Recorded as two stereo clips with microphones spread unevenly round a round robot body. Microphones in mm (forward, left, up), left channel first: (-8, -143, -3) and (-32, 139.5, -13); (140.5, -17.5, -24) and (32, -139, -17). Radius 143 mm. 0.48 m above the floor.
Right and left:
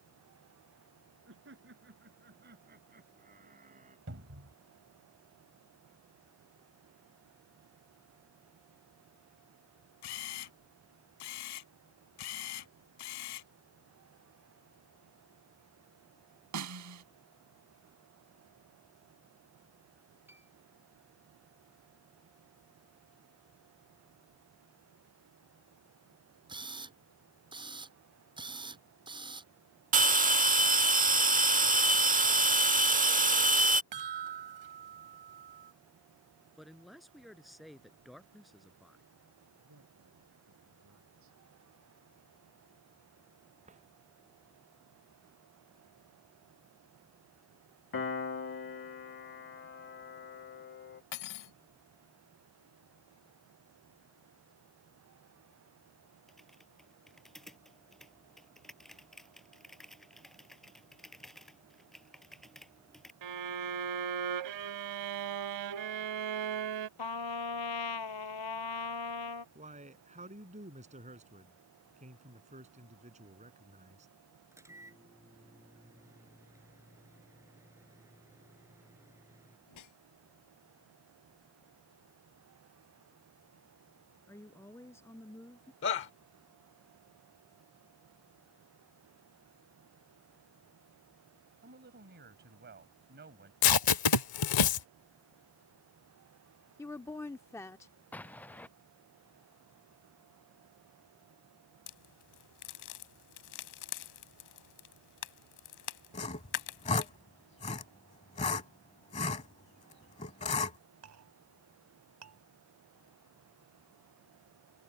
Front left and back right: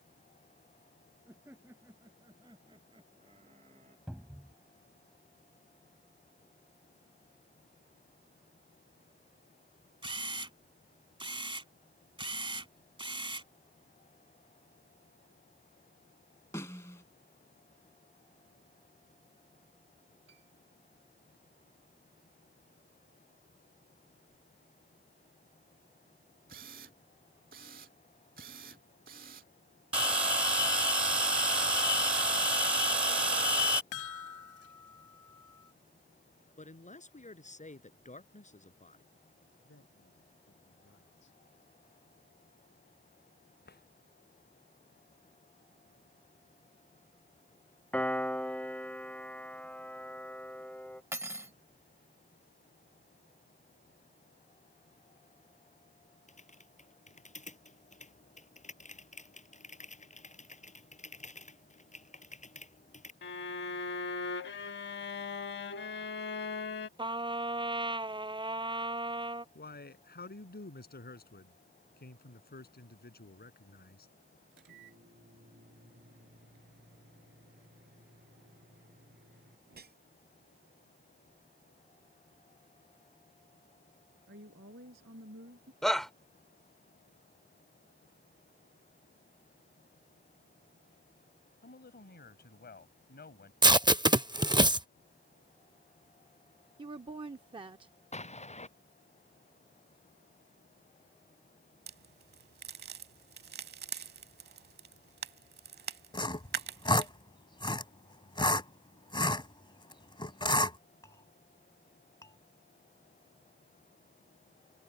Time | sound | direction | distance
1.3 | laughter | 145° left | ?
4.1 | a cupboard door | 140° left | ?
10.0 | a camera shutter | 70° right | ?
16.5 | a snare drum | 130° left | ?
20.3 | a piano | straight behind | ?
26.5 | a camera shutter | 170° left | ?
29.9 | a bell | 155° left | ?
33.9 | a chime | 70° left | ?
36.6 | a man speaking | 5° left | ?
39.6 | a man speaking | 60° left | ?
43.6 | a drawer | 25° left | ?
47.9 | a piano | 35° right | ?
51.1 | cutlery clinking | 55° right | ?
56.3 | typing on a keyboard | 5° left | ?
63.2 | a violin | 65° left | ?
67.0 | a trumpet | 70° right | ?
69.5 | a man speaking | 25° left | ?
74.5 | a microwave | 175° left | ?
79.7 | a whoosh | 110° right | ?
84.3 | a woman speaking | 165° right | ?
85.8 | a shout | 40° right | ?
91.6 | a woman speaking | 40° left | ?
93.6 | tape being pulled | 65° right | ?
96.8 | a woman speaking | 160° right | ?
98.1 | an explosion | straight ahead | ?
101.9 | a crack | 110° right | ?
106.1 | sawing | 15° right | ?
111.0 | a clink | 125° left | ?